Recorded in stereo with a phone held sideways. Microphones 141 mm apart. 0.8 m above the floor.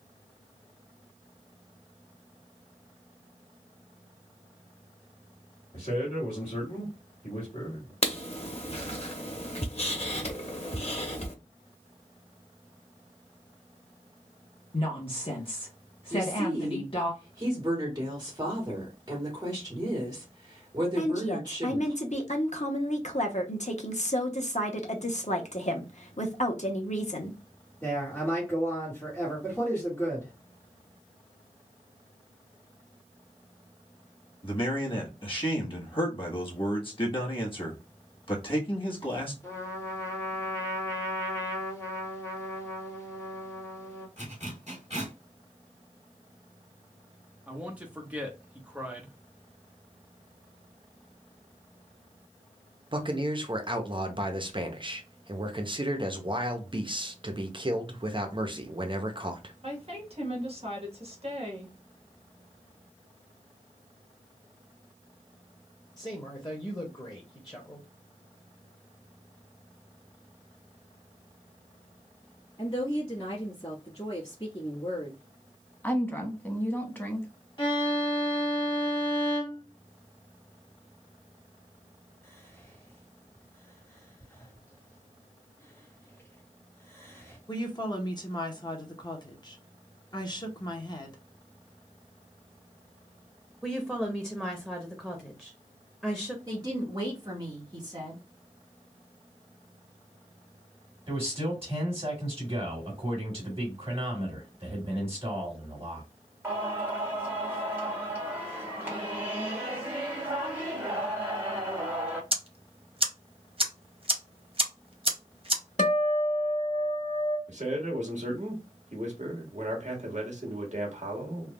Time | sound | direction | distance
5.7 | a man speaking | 55° left (ahead or behind) | 1.6 m
8.0 | writing | 45° left (ahead or behind) | 0.8 m
14.7 | a woman speaking | 40° left (ahead or behind) | 0.9 m
16.1 | a woman speaking | 30° right (ahead or behind) | 1.8 m
21.0 | a woman speaking | 55° left (ahead or behind) | 0.7 m
27.8 | a man speaking | 10° left (ahead or behind) | 1.3 m
34.4 | a man speaking | 35° left (ahead or behind) | 1.2 m
39.4 | a trumpet | 20° left (ahead or behind) | 1.1 m
44.2 | a zipper | 50° right (ahead or behind) | 1.5 m
47.5 | a man speaking | 10° right (ahead or behind) | 0.8 m
52.9 | a man speaking | 35° right (ahead or behind) | 0.6 m
59.6 | a woman speaking | 45° right (ahead or behind) | 1.2 m
66.0 | a man speaking | 30° left (ahead or behind) | 0.7 m
72.6 | a woman speaking | 35° left (ahead or behind) | 1.2 m
75.8 | a woman speaking | 15° left (ahead or behind) | 0.8 m
77.6 | a violin | 35° left (ahead or behind) | 1.1 m
82.2 | whispering | 15° left (ahead or behind) | 1.4 m
87.5 | a woman speaking | 30° left (ahead or behind) | 0.7 m
93.6 | a woman speaking | 5° left (ahead or behind) | 0.6 m
96.5 | a woman speaking | 30° right (ahead or behind) | 1.2 m
101.1 | a man speaking | 35° right (ahead or behind) | 1.8 m
106.4 | singing | 15° right (ahead or behind) | 1.4 m
112.3 | ticking | 40° right (ahead or behind) | 0.7 m
115.8 | a guitar | 65° left (ahead or behind) | 0.9 m
117.5 | a man speaking | 55° right (ahead or behind) | 1.2 m